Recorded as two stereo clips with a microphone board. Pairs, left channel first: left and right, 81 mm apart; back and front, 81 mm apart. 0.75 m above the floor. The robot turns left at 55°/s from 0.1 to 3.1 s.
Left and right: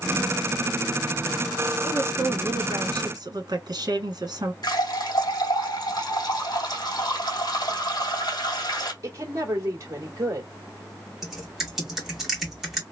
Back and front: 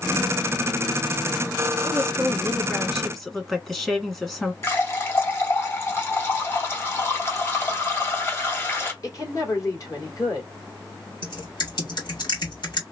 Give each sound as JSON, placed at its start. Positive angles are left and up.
{"t": 1.8, "sound": "a woman speaking", "azimuth_deg": -25, "distance_m": 1.4}
{"t": 4.6, "sound": "a running tap", "azimuth_deg": 125, "distance_m": 1.8}
{"t": 9.0, "sound": "a woman speaking", "azimuth_deg": -135, "distance_m": 1.8}
{"t": 11.2, "sound": "typing on a keyboard", "azimuth_deg": -175, "distance_m": 2.0}